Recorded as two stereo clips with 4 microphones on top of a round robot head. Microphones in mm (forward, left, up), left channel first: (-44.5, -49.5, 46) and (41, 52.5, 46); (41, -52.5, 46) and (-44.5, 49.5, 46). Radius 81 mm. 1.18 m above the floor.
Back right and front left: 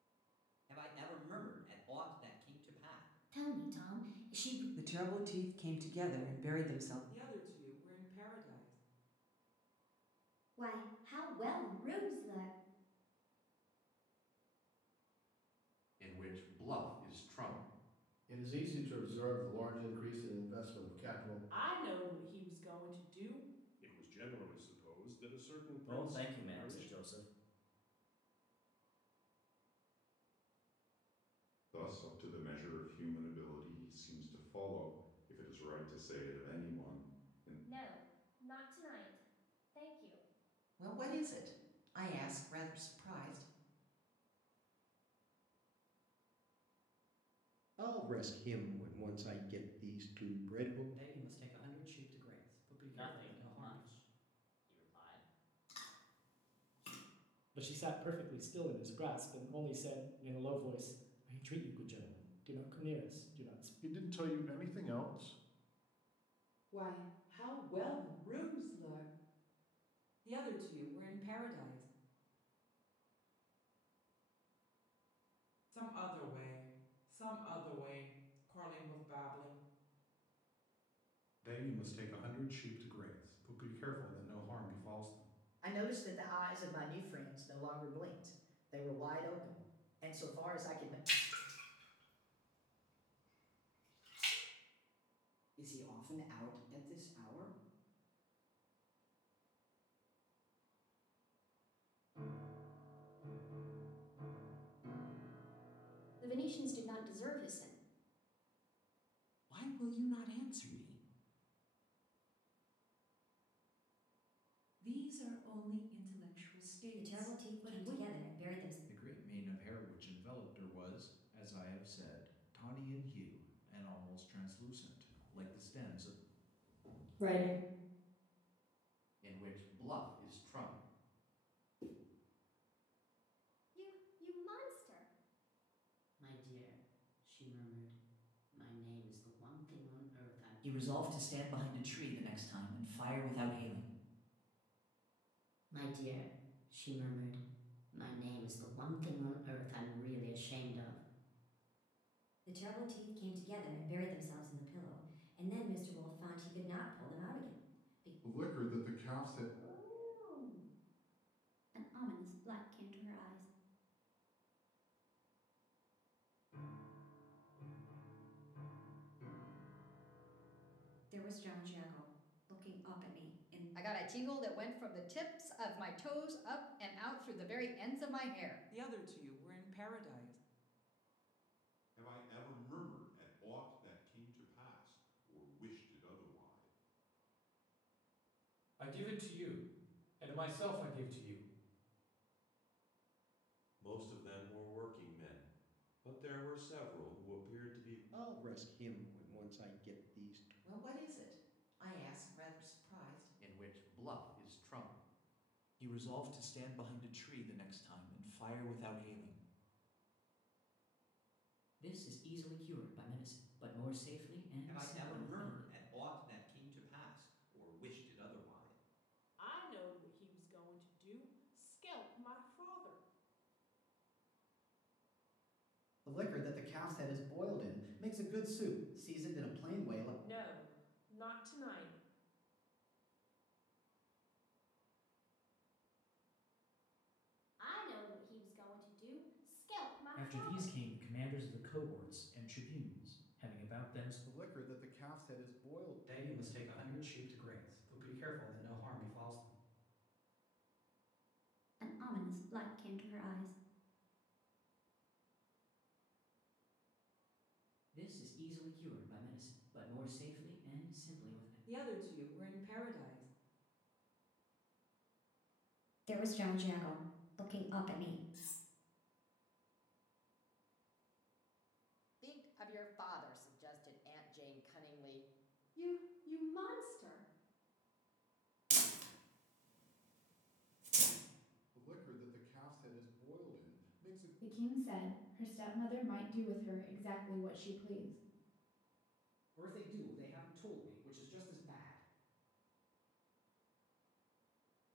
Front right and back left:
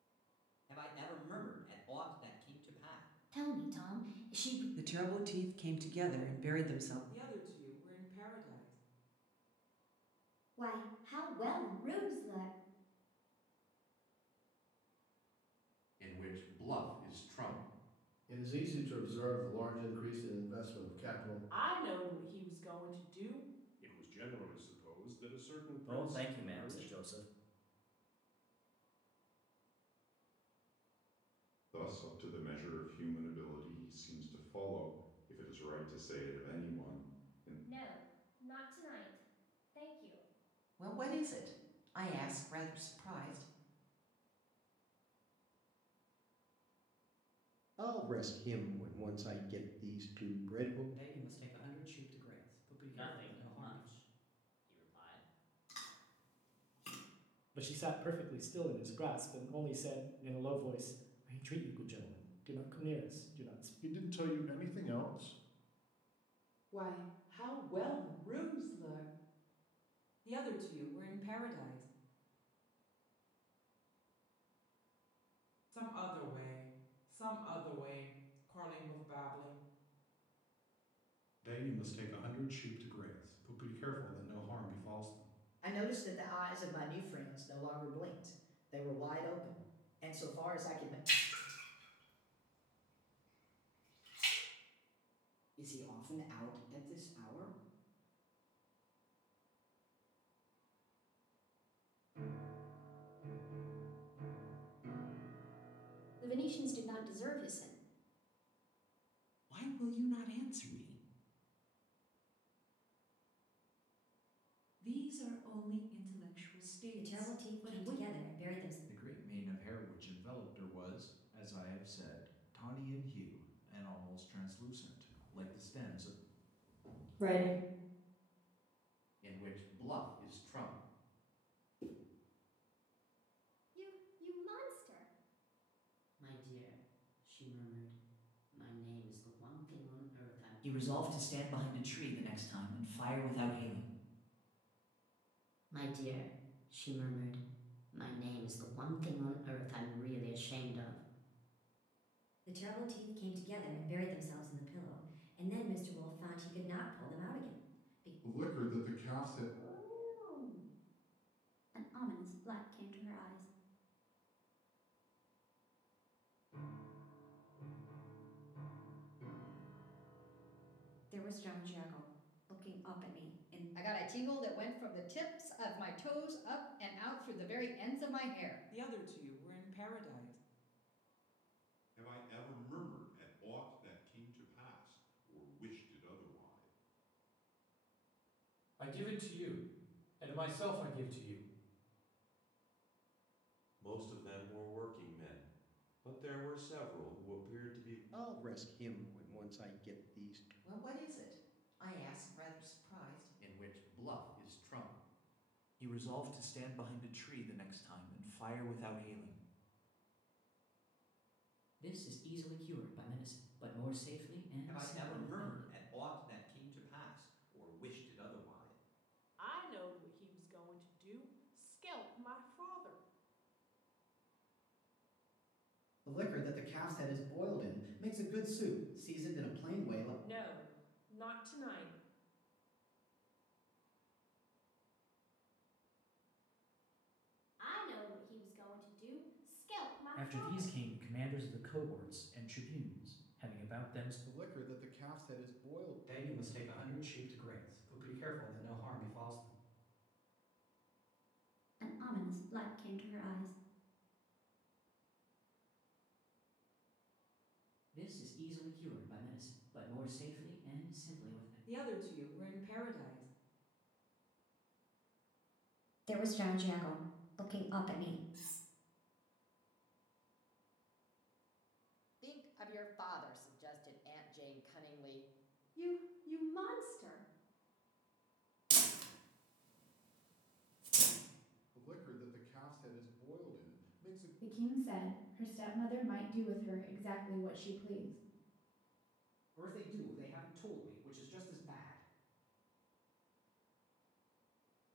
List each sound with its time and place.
0.7 s a man speaking: straight ahead, 0.9 m
3.3 s a woman speaking: 45° left, 1.0 m
4.8 s a woman speaking: 120° left, 0.7 m
7.1 s a woman speaking: 95° right, 1.5 m
10.6 s a woman speaking: 5° right, 1.9 m
16.0 s a man speaking: 50° right, 1.4 m
18.3 s a man speaking: 15° left, 1.6 m
21.5 s a woman speaking: 25° left, 1.3 m
23.8 s a man speaking: 100° right, 1.0 m
25.9 s a man speaking: 145° right, 0.7 m
31.7 s a man speaking: 90° right, 0.6 m
37.6 s a woman speaking: 55° right, 0.7 m
40.8 s a woman speaking: 55° left, 1.0 m
47.8 s a man speaking: 65° left, 0.5 m
50.9 s a man speaking: straight ahead, 0.8 m
52.9 s a man speaking: 70° right, 1.0 m
55.7 s chewing: 90° right, 0.8 m
57.5 s a man speaking: 65° left, 0.7 m
63.8 s a man speaking: 50° right, 0.6 m
66.7 s a woman speaking: 110° right, 0.7 m
70.2 s a woman speaking: straight ahead, 1.2 m
75.7 s a woman speaking: 95° right, 1.6 m
81.4 s a man speaking: 60° right, 1.0 m
85.6 s a man speaking: 15° right, 1.7 m
91.1 s a splash: 40° right, 1.7 m
95.6 s a man speaking: 15° right, 2 m
102.2 s a piano: 110° left, 0.6 m
106.2 s a woman speaking: 90° right, 0.8 m
109.5 s a woman speaking: 80° right, 0.5 m
114.8 s a woman speaking: 35° left, 1.7 m
117.0 s a woman speaking: 5° right, 1.1 m
118.9 s a man speaking: 115° right, 0.8 m
125.1 s writing: 65° left, 0.7 m
129.2 s a man speaking: 15° right, 1.4 m
131.8 s a zipper: 15° right, 1.8 m
133.8 s a woman speaking: 170° left, 0.5 m
136.2 s a woman speaking: 25° right, 1.8 m
140.6 s a man speaking: 5° right, 1.1 m
145.7 s a woman speaking: 45° left, 1.4 m
152.5 s a woman speaking: 75° right, 1.5 m
158.2 s a man speaking: 55° right, 1.0 m
159.5 s a cat meowing: 25° left, 1.9 m
161.7 s a woman speaking: 20° left, 0.9 m
166.5 s a piano: 105° right, 0.7 m
171.1 s a woman speaking: 30° left, 0.8 m
173.8 s a woman speaking: 45° right, 0.7 m
178.7 s a woman speaking: 40° right, 0.6 m
182.0 s a man speaking: 70° right, 1.1 m
188.8 s a man speaking: 5° left, 1.8 m
193.8 s a man speaking: 100° right, 0.6 m
198.1 s a man speaking: 40° left, 0.5 m
200.6 s a woman speaking: 5° left, 1.1 m
203.4 s a man speaking: 50° right, 0.7 m
205.8 s a man speaking: 120° right, 0.5 m
211.8 s a man speaking: 95° right, 0.9 m
214.7 s a man speaking: 25° left, 1.2 m
219.4 s a woman speaking: 145° right, 0.5 m
226.1 s a man speaking: 40° right, 1.1 m
230.2 s a woman speaking: 85° right, 0.7 m
237.6 s a woman speaking: 70° right, 1.3 m
240.2 s a man speaking: 140° right, 0.6 m
244.3 s a man speaking: 160° left, 0.6 m
246.1 s a man speaking: 10° left, 2.0 m
251.8 s a woman speaking: 40° right, 1.0 m
257.9 s a man speaking: 35° left, 1.3 m
261.7 s a woman speaking: 15° right, 1.0 m
266.1 s a woman speaking: 105° right, 0.9 m
268.3 s cutlery clinking: 130° right, 0.7 m
272.2 s a woman speaking: 90° right, 0.5 m
275.8 s a woman speaking: 95° right, 0.6 m
278.7 s crumpling: 75° left, 0.7 m
281.8 s a man speaking: 30° left, 1.2 m
284.4 s a woman speaking: 90° right, 1.0 m
289.6 s a man speaking: 40° left, 1.2 m